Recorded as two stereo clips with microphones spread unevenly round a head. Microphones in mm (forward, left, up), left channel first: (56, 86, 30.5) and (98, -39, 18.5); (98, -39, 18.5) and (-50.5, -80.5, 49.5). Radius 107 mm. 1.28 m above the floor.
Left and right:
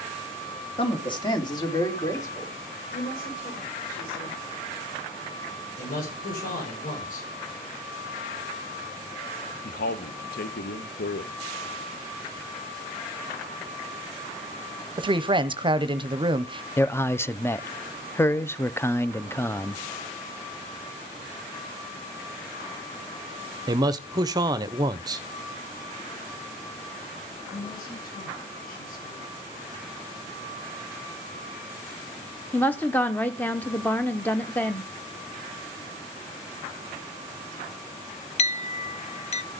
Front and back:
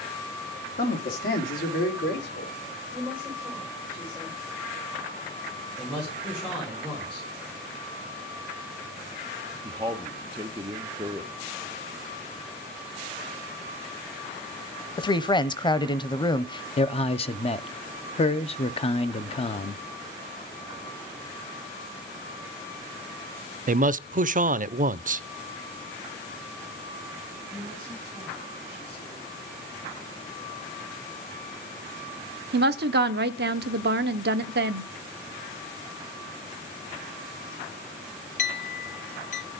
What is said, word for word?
Some of the stanzas are very graceful. You mustn't talk, she said. They must push on at once. He halted and take it in fair. The three friends crowded into the room. Their eyes had met. Hers were kind and calm. They must push on at once. He must have gone right down to the barn and done it then.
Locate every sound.
0.8 s a man speaking: 60° left, 2 m; by 2.5 s 40° left, 4 m
2.9 s a woman speaking: 115° left, 5.5 m
5.8 s a man speaking: 100° left, 5.5 m
9.6 s a man speaking: 125° left, 0.8 m
15.0 s a woman speaking: 30° right, 0.8 m
16.8 s a man speaking: 35° left, 0.7 m
23.7 s a man speaking: 130° right, 0.5 m
27.5 s a woman speaking: 105° left, 8.5 m
32.5 s a woman speaking: 170° right, 0.6 m
38.4 s a clink: 75° left, 0.6 m